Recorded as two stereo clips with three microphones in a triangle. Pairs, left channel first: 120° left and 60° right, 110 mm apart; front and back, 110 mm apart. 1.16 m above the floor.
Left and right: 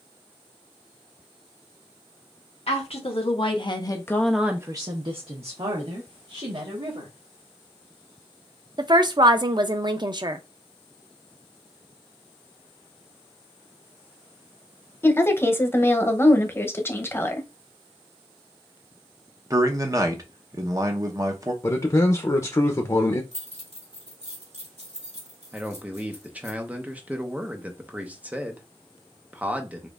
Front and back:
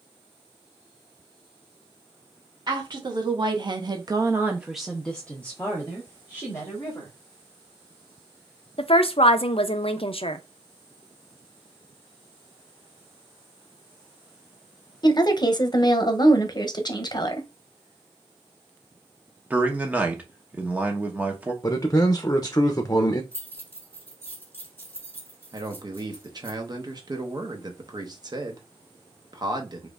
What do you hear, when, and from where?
2.7 s a woman speaking: 135° left, 1.4 m; by 7.1 s 65° right, 2 m
8.8 s a woman speaking: 20° right, 0.5 m
15.0 s a woman speaking: 50° left, 0.6 m
19.5 s a man speaking: 110° right, 0.9 m
21.6 s a man speaking: 65° left, 0.5 m
23.3 s keys jangling: 70° right, 3 m
25.5 s a man speaking: 135° right, 0.8 m